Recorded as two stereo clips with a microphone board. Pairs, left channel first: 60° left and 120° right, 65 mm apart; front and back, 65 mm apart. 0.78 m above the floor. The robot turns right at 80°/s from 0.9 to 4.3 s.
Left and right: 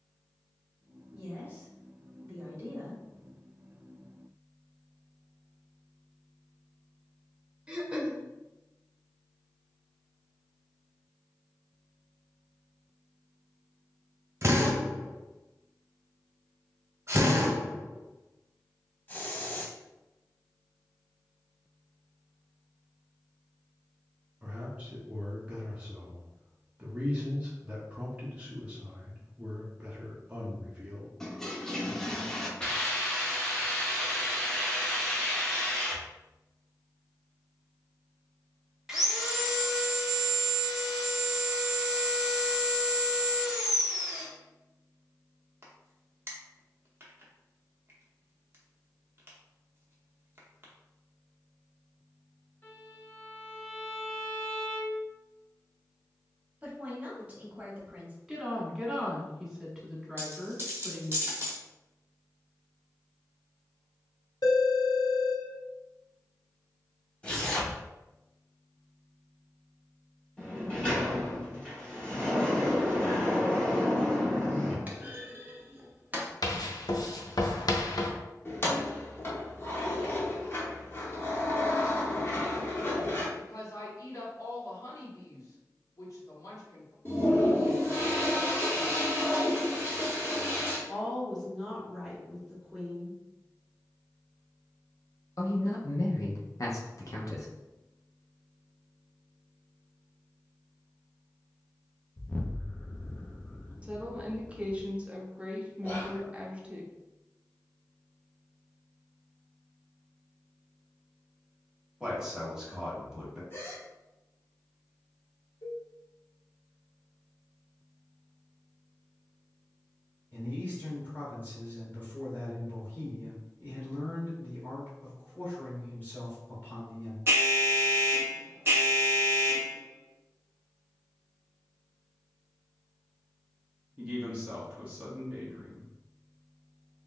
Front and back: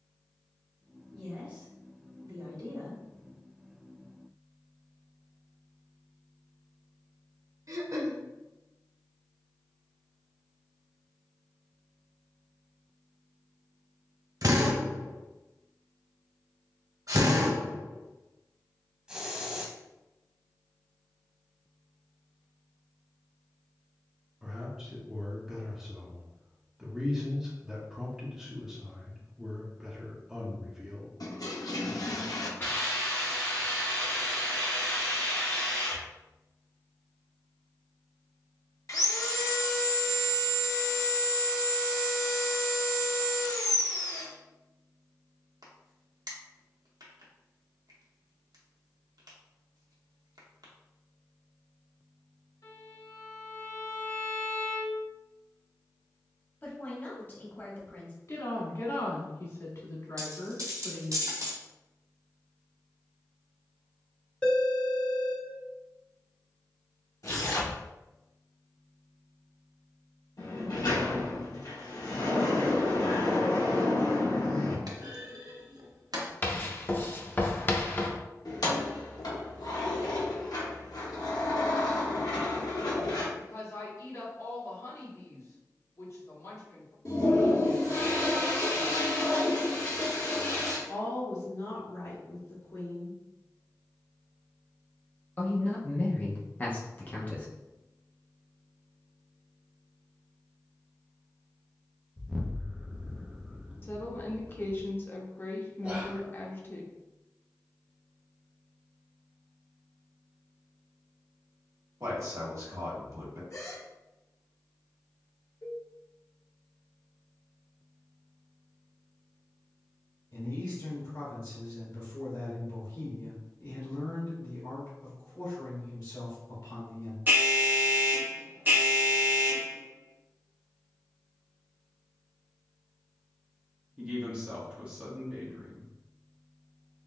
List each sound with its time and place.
1.1 s a woman speaking: 85° left, 1.8 m; by 3.0 s 120° right, 1.8 m
7.7 s throat clearing: 175° left, 0.6 m
14.4 s a drill: 165° right, 1.5 m
19.1 s a hiss: 110° left, 0.7 m
24.4 s a man speaking: 110° right, 0.7 m
31.2 s a toilet flushing: 20° right, 0.6 m
32.6 s a hiss: 5° right, 1.1 m
38.9 s sawing: 35° right, 0.8 m
45.6 s a crack: 170° right, 0.9 m
52.6 s a violin: 5° left, 1.8 m
56.6 s a woman speaking: 55° right, 1.1 m
58.3 s a woman speaking: 35° right, 1.7 m
60.2 s a dropped coin: 165° right, 1.4 m
64.4 s a phone ringing: 75° left, 1.1 m
67.2 s tearing paper: 10° right, 1.0 m
70.4 s a sliding door: 15° right, 1.3 m
74.9 s a clunk: straight behind, 0.7 m
76.4 s writing: 60° left, 0.6 m
78.5 s keys jangling: 10° left, 0.9 m
83.4 s a woman speaking: 35° left, 1.4 m
87.0 s a toilet flushing: 15° left, 1.9 m
90.9 s a woman speaking: 30° right, 1.8 m
95.4 s a man speaking: 55° left, 0.6 m
102.2 s an explosion: 110° left, 0.6 m
103.8 s a woman speaking: 50° right, 0.7 m
105.8 s whispering: 115° left, 1.2 m
112.0 s a man speaking: 165° left, 1.5 m
113.5 s a gasp: 20° left, 0.8 m
115.6 s a cowbell: 55° left, 1.0 m
120.3 s a man speaking: 5° left, 1.8 m
127.3 s an alarm: 140° right, 0.9 m
134.0 s a man speaking: 145° right, 0.8 m